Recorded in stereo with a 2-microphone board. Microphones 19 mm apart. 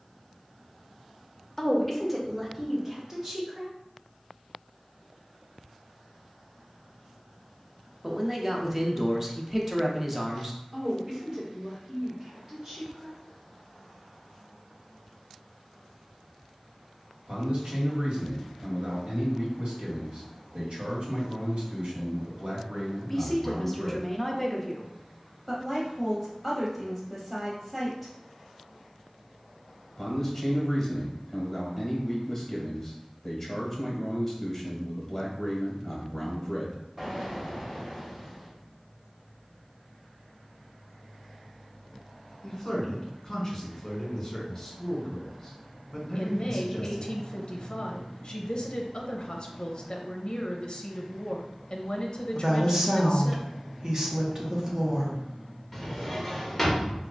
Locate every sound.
1.6 s a woman speaking: 20° left (ahead or behind), 0.6 m; by 3.7 s 25° right (ahead or behind), 1.9 m
8.0 s a man speaking: 15° right (ahead or behind), 0.6 m
10.7 s a woman speaking: 35° right (ahead or behind), 1.6 m
17.3 s a man speaking: 70° right (ahead or behind), 1.4 m
23.1 s a woman speaking: 10° left (ahead or behind), 0.5 m
25.5 s a woman speaking: 5° right (ahead or behind), 0.8 m
30.0 s a man speaking: 10° left (ahead or behind), 1.4 m
37.0 s an explosion: 15° right (ahead or behind), 1.2 m
42.4 s a man speaking: 20° left (ahead or behind), 1.6 m
46.1 s a woman speaking: 50° left (ahead or behind), 0.6 m
52.4 s a woman speaking: 30° right (ahead or behind), 1.0 m
55.7 s a drawer: 5° left (ahead or behind), 0.9 m